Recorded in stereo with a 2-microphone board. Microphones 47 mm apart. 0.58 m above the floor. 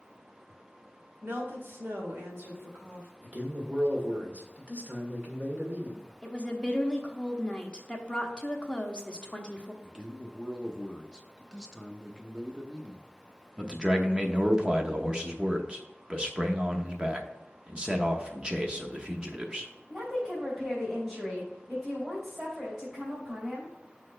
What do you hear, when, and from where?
1.2 s a woman speaking: 55° right (ahead or behind), 2 m
3.2 s a man speaking: 35° right (ahead or behind), 1.6 m
6.2 s a woman speaking: 20° left (ahead or behind), 1.0 m
9.8 s a man speaking: 15° right (ahead or behind), 0.7 m
13.6 s a man speaking: 20° right (ahead or behind), 0.8 m
19.9 s a woman speaking: 15° right (ahead or behind), 3 m